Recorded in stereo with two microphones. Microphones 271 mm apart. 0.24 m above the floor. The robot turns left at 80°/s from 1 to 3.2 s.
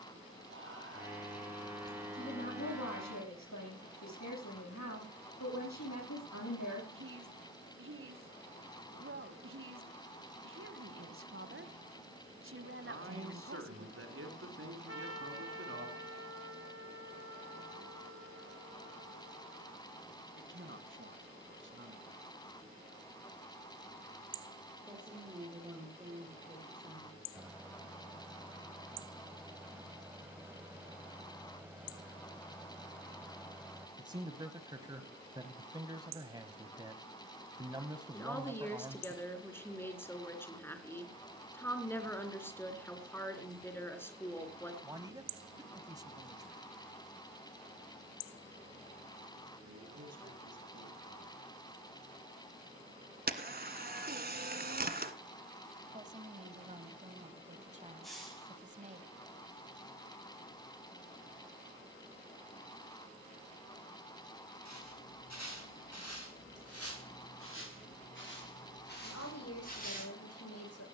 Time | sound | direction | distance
0.5 | whispering | 50° right | 6 m
2.1 | a woman speaking | 165° left | 9.5 m
6.9 | a woman speaking | 50° right (ahead or behind) | 1.4 m
12.9 | a man speaking | 55° right (ahead or behind) | 3 m
14.9 | a trumpet | 50° right (ahead or behind) | 3 m
20.4 | a man speaking | 45° right (ahead or behind) | 1.9 m
24.8 | a woman speaking | 15° right (ahead or behind) | 5 m
27.4 | a microwave | 5° right (ahead or behind) | 0.7 m
34.0 | a man speaking | 15° right (ahead or behind) | 1.2 m
38.1 | a woman speaking | 10° left (ahead or behind) | 3.5 m
44.8 | a man speaking | 15° right (ahead or behind) | 1.1 m
49.6 | a man speaking | 70° right (ahead or behind) | 6.5 m
53.3 | a camera shutter | 35° right (ahead or behind) | 1.4 m
55.9 | a woman speaking | 25° right (ahead or behind) | 1.3 m
58.0 | a hiss | centre (ahead or behind) | 10 m
64.7 | footsteps | 80° left | 7.5 m
69.0 | a woman speaking | 65° left (ahead or behind) | 8 m